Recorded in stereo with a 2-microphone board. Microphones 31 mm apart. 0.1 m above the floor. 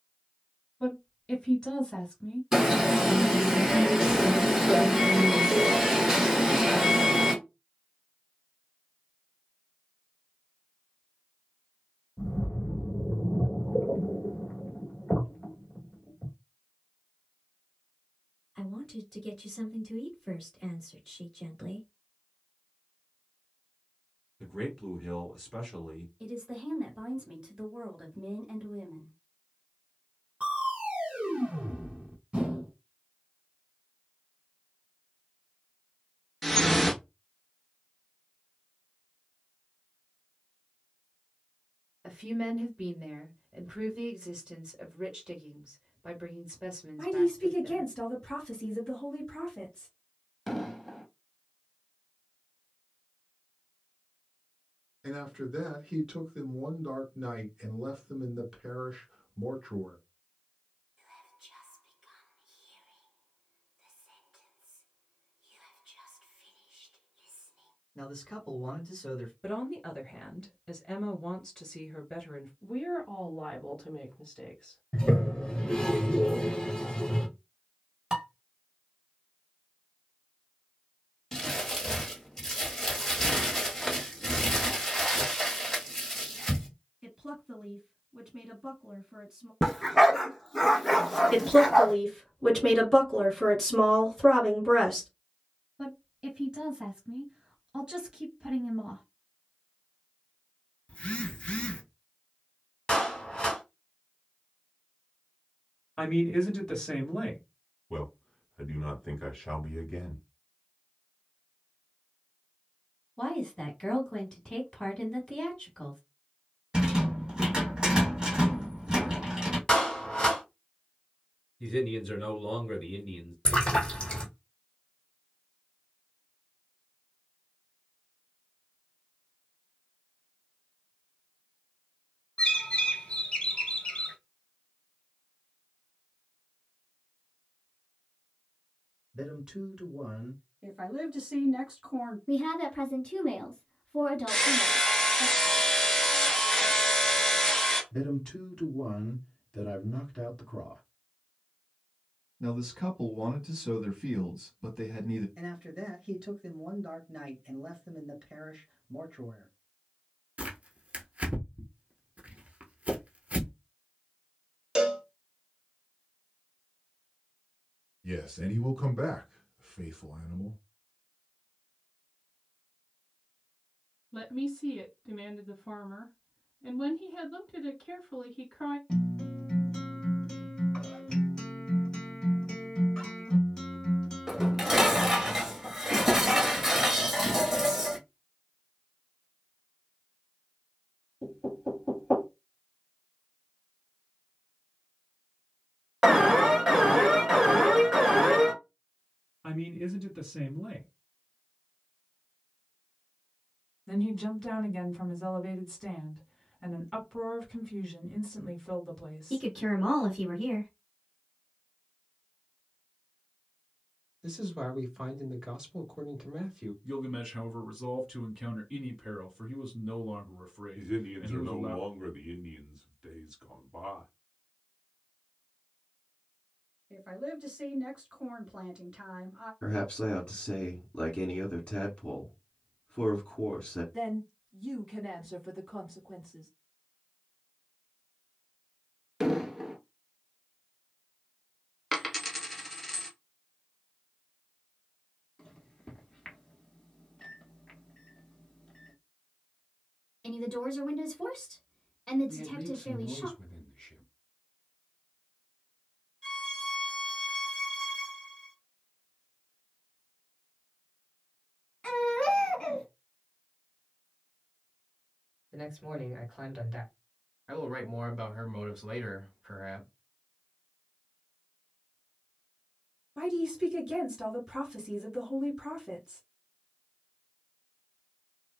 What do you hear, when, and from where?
0.8 s a woman speaking: 30° left (ahead or behind), 1.3 m
2.5 s an alarm: 15° right (ahead or behind), 2.5 m
12.2 s a splash: 20° left (ahead or behind), 1.2 m
18.6 s a woman speaking: 5° left (ahead or behind), 1.8 m
24.4 s a man speaking: 5° left (ahead or behind), 1.9 m
26.2 s a woman speaking: 25° right (ahead or behind), 1.4 m
30.4 s crushing: 40° right (ahead or behind), 1.4 m
36.4 s dripping: 5° left (ahead or behind), 0.7 m
42.0 s a woman speaking: 30° right (ahead or behind), 1.2 m
47.0 s a woman speaking: 25° left (ahead or behind), 1.6 m
50.5 s an explosion: 5° left (ahead or behind), 0.6 m
55.0 s a man speaking: 20° right (ahead or behind), 1.2 m
61.0 s whispering: 20° right (ahead or behind), 1.9 m
68.0 s a man speaking: 20° left (ahead or behind), 1.4 m
69.4 s a woman speaking: 20° left (ahead or behind), 1.2 m
72.6 s a woman speaking: 30° left (ahead or behind), 1.4 m
74.9 s a toilet flushing: 30° left (ahead or behind), 0.7 m
78.1 s dishes clattering: 20° right (ahead or behind), 1.4 m
81.3 s crumpling: 10° left (ahead or behind), 1.2 m
87.0 s a woman speaking: 20° right (ahead or behind), 1.8 m
89.6 s a dog barking: centre (ahead or behind), 0.6 m
91.3 s a woman speaking: 10° left (ahead or behind), 1.7 m
95.8 s a woman speaking: 30° right (ahead or behind), 1.6 m
100.9 s a phone buzzing: 40° left (ahead or behind), 0.7 m
102.9 s a clap: 25° left (ahead or behind), 1.5 m
106.0 s a man speaking: 20° left (ahead or behind), 1.3 m
107.9 s a man speaking: 15° left (ahead or behind), 1.5 m
113.2 s a woman speaking: 20° left (ahead or behind), 1.5 m
116.7 s a rattle: 30° right (ahead or behind), 1.3 m
119.7 s a clap: 30° left (ahead or behind), 1.5 m
121.6 s a man speaking: 10° left (ahead or behind), 1.7 m
123.5 s a splash: 30° left (ahead or behind), 1.1 m
132.4 s a bird: 40° left (ahead or behind), 1.0 m
139.1 s a man speaking: 25° right (ahead or behind), 1.4 m
140.6 s a woman speaking: 20° right (ahead or behind), 1.3 m
142.3 s a woman speaking: 35° left (ahead or behind), 1.3 m
144.3 s hammering: 15° left (ahead or behind), 0.7 m
147.9 s a man speaking: 20° left (ahead or behind), 1.7 m
152.4 s a man speaking: 25° right (ahead or behind), 1.6 m
155.4 s a man speaking: 30° right (ahead or behind), 1.4 m
160.4 s tearing paper: 50° right (ahead or behind), 0.8 m
164.8 s a cowbell: 30° right (ahead or behind), 0.7 m
168.0 s a man speaking: 25° right (ahead or behind), 1.6 m
174.1 s a woman speaking: 25° left (ahead or behind), 1.8 m
178.9 s a guitar: 15° left (ahead or behind), 1.4 m
184.3 s dishes clattering: 15° right (ahead or behind), 0.8 m
191.2 s knocking: 5° right (ahead or behind), 1.6 m
196.0 s an alarm: 15° right (ahead or behind), 1.1 m
199.4 s a man speaking: 15° right (ahead or behind), 2.0 m
203.9 s a woman speaking: 10° left (ahead or behind), 1.4 m
209.3 s a woman speaking: 5° right (ahead or behind), 1.7 m
214.2 s a man speaking: 20° right (ahead or behind), 1.2 m
216.8 s a man speaking: 10° right (ahead or behind), 1.5 m
220.8 s a man speaking: 25° right (ahead or behind), 1.6 m
226.9 s a woman speaking: 35° right (ahead or behind), 1.3 m
229.6 s a man speaking: 30° left (ahead or behind), 1.5 m
233.9 s a woman speaking: centre (ahead or behind), 1.5 m
239.2 s an explosion: 15° right (ahead or behind), 0.6 m
241.9 s a dropped coin: 5° left (ahead or behind), 0.8 m
245.4 s a microwave: 20° left (ahead or behind), 1.0 m
250.2 s a woman speaking: 15° left (ahead or behind), 1.5 m
252.3 s a man speaking: 25° left (ahead or behind), 1.3 m
256.2 s a violin: 20° left (ahead or behind), 1.2 m
261.8 s a baby crying: 30° left (ahead or behind), 1.7 m
265.5 s a man speaking: 20° right (ahead or behind), 1.2 m
267.5 s a man speaking: 15° right (ahead or behind), 1.1 m
273.2 s a woman speaking: 25° right (ahead or behind), 1.2 m